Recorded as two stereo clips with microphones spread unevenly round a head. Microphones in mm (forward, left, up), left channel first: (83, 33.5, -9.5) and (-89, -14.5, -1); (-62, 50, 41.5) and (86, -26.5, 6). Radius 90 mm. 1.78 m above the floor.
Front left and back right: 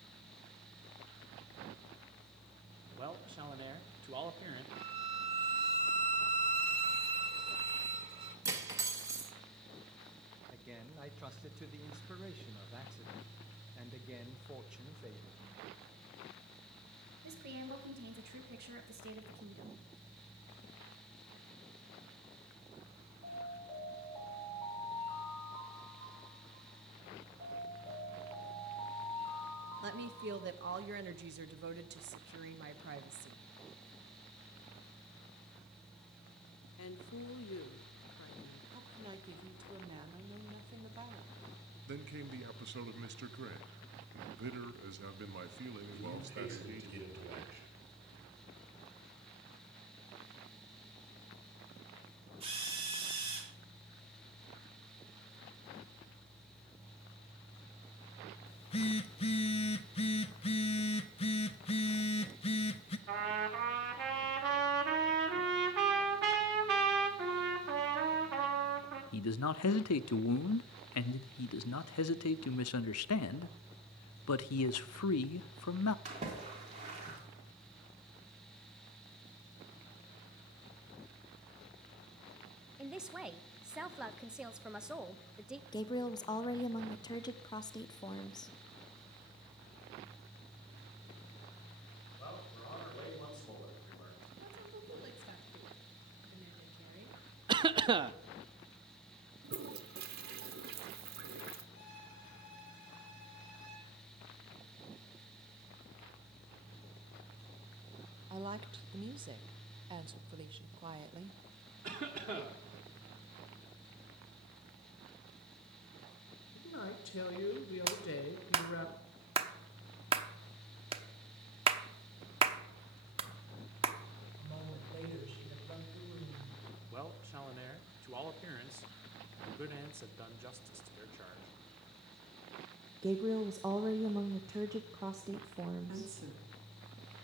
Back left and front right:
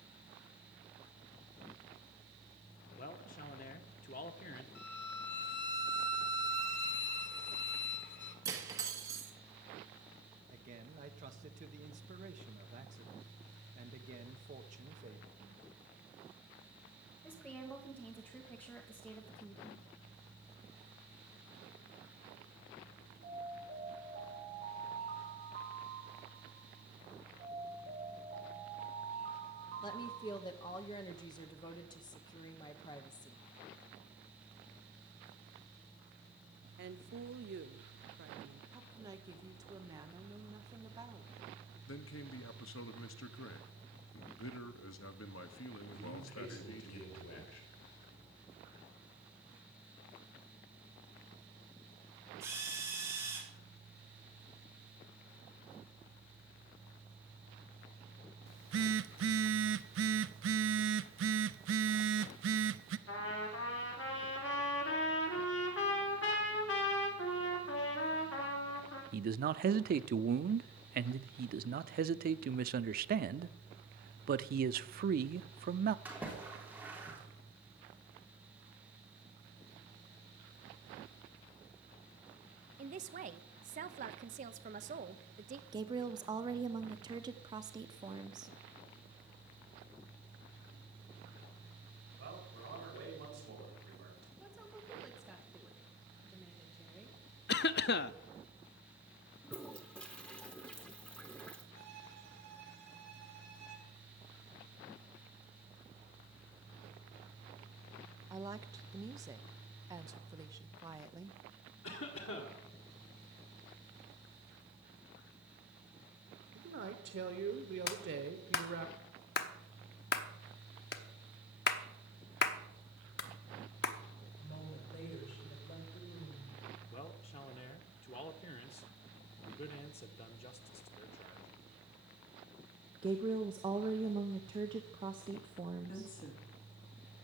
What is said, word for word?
Well, Challenair, to all appearance, again, I trusted to the inspiration of accident, and again, fortune favored me. This preamble contains a true picture of the state of the kingdom. Let me feel that all your energies are devoted to securing my privacy. And fool you, cried he. How can I give you to a man I know nothing about? Then came the episode of Mister Gray. Bitter as have been my feelings whilst that engagement to get into action. He does not hesitate to wound, and he does not hesitate to misunderstand, but he is free from malice. In this way, self-love conceals from us all the deep... Gabriel was already among the turgid prostate forms. Well, we're on our way once more, we were. What's on the good stuff here? I liked the music, answered Felicia quietly. Didn't I tell you the other day you wrapped... A moment later, she had run through the room. Well, Challenair, to all appearance, the good ants have done justice to their charge. Gabriel was already among the turgid prostate forms.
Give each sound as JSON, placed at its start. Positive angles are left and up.
{"t": 3.0, "sound": "a man speaking", "azimuth_deg": 140, "distance_m": 1.1}
{"t": 4.8, "sound": "a violin", "azimuth_deg": 135, "distance_m": 1.4}
{"t": 8.4, "sound": "cutlery clinking", "azimuth_deg": -105, "distance_m": 1.3}
{"t": 10.5, "sound": "a man speaking", "azimuth_deg": -80, "distance_m": 1.0}
{"t": 17.2, "sound": "a woman speaking", "azimuth_deg": -125, "distance_m": 2.5}
{"t": 23.2, "sound": "an alarm", "azimuth_deg": -65, "distance_m": 6.0}
{"t": 29.8, "sound": "a woman speaking", "azimuth_deg": -150, "distance_m": 0.9}
{"t": 36.8, "sound": "a woman speaking", "azimuth_deg": 0, "distance_m": 0.7}
{"t": 38.7, "sound": "a woman speaking", "azimuth_deg": -100, "distance_m": 1.3}
{"t": 41.9, "sound": "a man speaking", "azimuth_deg": 170, "distance_m": 1.1}
{"t": 45.9, "sound": "a man speaking", "azimuth_deg": 160, "distance_m": 4.5}
{"t": 52.4, "sound": "a drill", "azimuth_deg": -105, "distance_m": 3.5}
{"t": 58.5, "sound": "a phone buzzing", "azimuth_deg": -45, "distance_m": 0.7}
{"t": 63.1, "sound": "a trumpet", "azimuth_deg": 170, "distance_m": 3.0}
{"t": 69.1, "sound": "a man speaking", "azimuth_deg": 10, "distance_m": 0.6}
{"t": 76.0, "sound": "a splash", "azimuth_deg": -110, "distance_m": 3.5}
{"t": 82.8, "sound": "a man speaking", "azimuth_deg": -80, "distance_m": 0.7}
{"t": 85.7, "sound": "a woman speaking", "azimuth_deg": 30, "distance_m": 0.6}
{"t": 92.2, "sound": "a man speaking", "azimuth_deg": -55, "distance_m": 7.5}
{"t": 94.4, "sound": "a woman speaking", "azimuth_deg": -120, "distance_m": 2.0}
{"t": 97.5, "sound": "a cough", "azimuth_deg": 130, "distance_m": 0.6}
{"t": 99.4, "sound": "a toilet flushing", "azimuth_deg": -125, "distance_m": 0.9}
{"t": 101.7, "sound": "a violin", "azimuth_deg": -35, "distance_m": 7.5}
{"t": 108.3, "sound": "a woman speaking", "azimuth_deg": -105, "distance_m": 0.6}
{"t": 111.8, "sound": "a cough", "azimuth_deg": 150, "distance_m": 1.6}
{"t": 116.5, "sound": "a man speaking", "azimuth_deg": 0, "distance_m": 1.0}
{"t": 117.9, "sound": "a clap", "azimuth_deg": 140, "distance_m": 1.0}
{"t": 124.4, "sound": "a woman speaking", "azimuth_deg": -175, "distance_m": 7.0}
{"t": 126.9, "sound": "a man speaking", "azimuth_deg": 125, "distance_m": 0.9}
{"t": 133.0, "sound": "a woman speaking", "azimuth_deg": -95, "distance_m": 0.7}
{"t": 135.9, "sound": "a woman speaking", "azimuth_deg": -170, "distance_m": 2.5}